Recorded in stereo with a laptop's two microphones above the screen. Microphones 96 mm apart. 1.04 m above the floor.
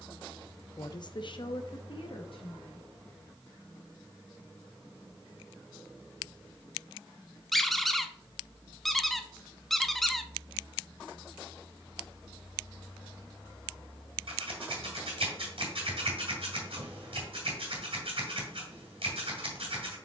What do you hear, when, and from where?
0.8 s a woman speaking: 40° left (ahead or behind), 0.5 m; by 2.9 s 65° left (ahead or behind), 2.0 m
7.5 s a squeak: centre (ahead or behind), 0.6 m
14.3 s scissors: 75° right (ahead or behind), 1.9 m